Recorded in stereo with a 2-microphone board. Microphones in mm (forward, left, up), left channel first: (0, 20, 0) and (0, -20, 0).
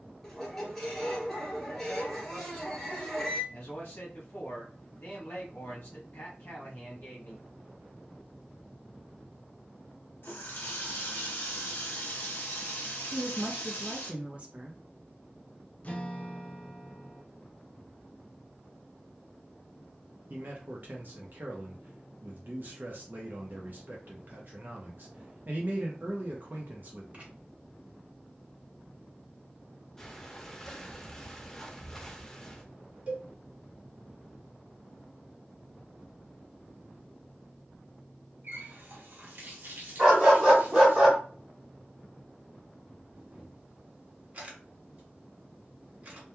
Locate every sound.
0.2 s a squeak: 5° left (ahead or behind), 1.3 m
3.5 s a man speaking: 55° left (ahead or behind), 0.9 m
10.2 s a running tap: 65° left (ahead or behind), 0.8 m
13.1 s a woman speaking: 35° right (ahead or behind), 0.5 m
15.8 s a guitar: 35° left (ahead or behind), 0.5 m
20.3 s a man speaking: 50° right (ahead or behind), 0.6 m
27.1 s writing: 45° right (ahead or behind), 1.3 m
30.0 s breathing: 15° left (ahead or behind), 0.5 m
33.1 s a cowbell: 35° right (ahead or behind), 1.4 m
38.4 s a running tap: 60° right (ahead or behind), 0.7 m
40.0 s a dog barking: 15° right (ahead or behind), 1.4 m
43.1 s a camera shutter: 40° right (ahead or behind), 1.3 m